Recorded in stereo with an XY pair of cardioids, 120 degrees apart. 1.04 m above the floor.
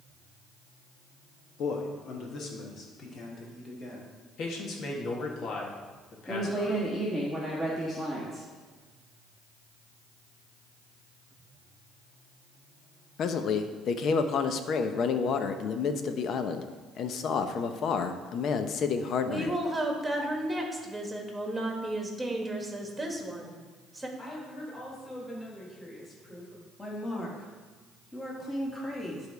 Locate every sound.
1.6 s a man speaking: 70° left, 1.3 m; by 4.2 s 35° left, 3 m
4.4 s a man speaking: 60° left, 1.7 m
6.3 s a woman speaking: 5° left, 1.4 m
13.2 s a man speaking: 55° left, 0.7 m
19.3 s a woman speaking: 10° right, 1.5 m
24.2 s a woman speaking: 20° left, 3.5 m
26.8 s a woman speaking: 20° left, 1.7 m